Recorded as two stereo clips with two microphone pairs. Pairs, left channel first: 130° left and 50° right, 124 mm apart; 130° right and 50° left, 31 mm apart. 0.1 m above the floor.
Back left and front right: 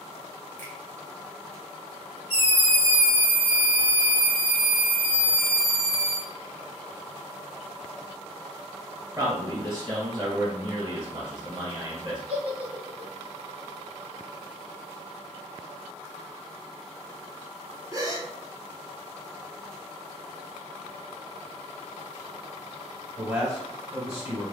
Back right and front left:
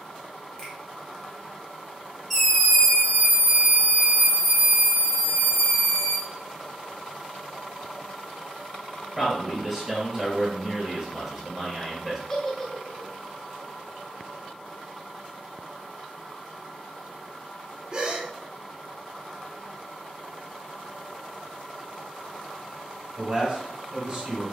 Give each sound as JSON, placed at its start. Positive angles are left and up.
{"t": 0.6, "sound": "a finger snap", "azimuth_deg": -170, "distance_m": 1.3}
{"t": 2.3, "sound": "a scream", "azimuth_deg": 155, "distance_m": 1.4}
{"t": 9.2, "sound": "a man speaking", "azimuth_deg": -20, "distance_m": 1.3}
{"t": 12.3, "sound": "a giggle", "azimuth_deg": -60, "distance_m": 1.1}
{"t": 17.9, "sound": "a gasp", "azimuth_deg": 0, "distance_m": 0.6}
{"t": 23.2, "sound": "a man speaking", "azimuth_deg": 25, "distance_m": 2.0}